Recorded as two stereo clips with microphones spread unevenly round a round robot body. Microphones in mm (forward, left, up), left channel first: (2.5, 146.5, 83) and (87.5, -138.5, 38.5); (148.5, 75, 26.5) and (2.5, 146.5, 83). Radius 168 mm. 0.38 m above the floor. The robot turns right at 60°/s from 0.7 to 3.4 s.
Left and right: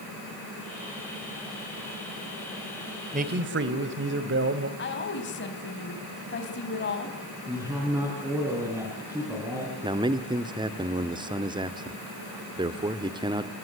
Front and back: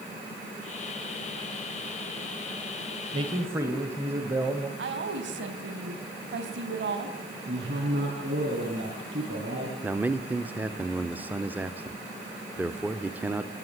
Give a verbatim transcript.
Making for you with neither bill. I always send for you, if I see it all. You have not oil enough to keep alive. Now many things happen when the sun is absent. Therefore he cannot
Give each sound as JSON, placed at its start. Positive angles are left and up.
{"t": 3.1, "sound": "a man speaking", "azimuth_deg": -135, "distance_m": 1.9}
{"t": 4.8, "sound": "a woman speaking", "azimuth_deg": 165, "distance_m": 3.5}
{"t": 7.5, "sound": "a man speaking", "azimuth_deg": -155, "distance_m": 5.5}
{"t": 9.8, "sound": "a man speaking", "azimuth_deg": -95, "distance_m": 1.1}